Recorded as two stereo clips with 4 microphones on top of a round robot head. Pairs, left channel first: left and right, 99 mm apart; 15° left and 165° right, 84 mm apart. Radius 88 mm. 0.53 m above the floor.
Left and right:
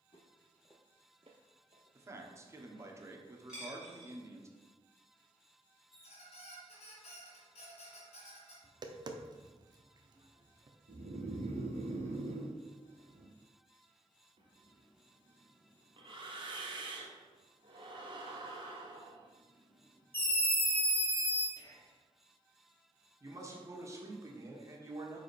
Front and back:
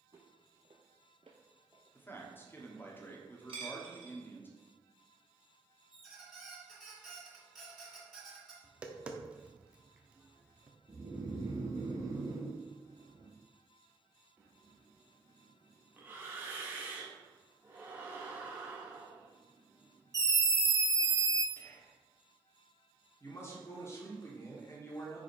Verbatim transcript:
The facts given by Drake with regard to the Indians. You mustn't go to sleep again, and you are not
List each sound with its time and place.
0.1 s footsteps: 145° left, 1.2 m; by 2.9 s 75° right, 1.8 m
1.9 s a man speaking: 45° right, 1.2 m
3.5 s a dropped coin: 175° right, 2 m
5.9 s a squeak: 105° left, 3 m
8.6 s tapping: 95° right, 0.7 m
10.9 s snoring: 105° right, 0.8 m
14.4 s breathing: 100° right, 1.3 m
20.1 s a scream: 155° left, 2 m
21.6 s whispering: 60° left, 1.7 m
23.2 s a man speaking: 40° right, 1.5 m